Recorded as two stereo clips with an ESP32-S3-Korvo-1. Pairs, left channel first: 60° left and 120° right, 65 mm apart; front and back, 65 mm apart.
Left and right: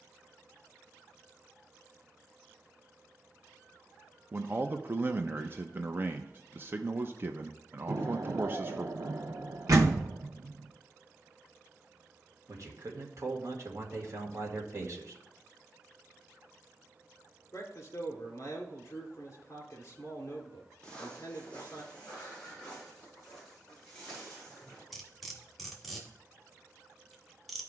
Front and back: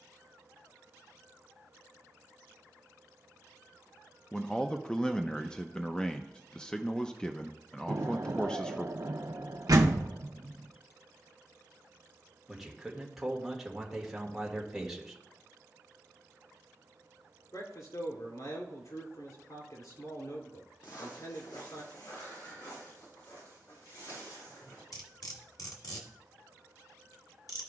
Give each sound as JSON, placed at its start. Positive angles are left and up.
{"t": 4.3, "sound": "a man speaking", "azimuth_deg": -75, "distance_m": 0.5}
{"t": 7.9, "sound": "an explosion", "azimuth_deg": -145, "distance_m": 0.9}
{"t": 9.7, "sound": "a door slam", "azimuth_deg": -155, "distance_m": 0.9}
{"t": 12.5, "sound": "a man speaking", "azimuth_deg": -90, "distance_m": 1.7}
{"t": 17.5, "sound": "a man speaking", "azimuth_deg": 20, "distance_m": 3.0}
{"t": 20.8, "sound": "footsteps", "azimuth_deg": -10, "distance_m": 2.0}
{"t": 24.9, "sound": "cutlery clinking", "azimuth_deg": -30, "distance_m": 1.4}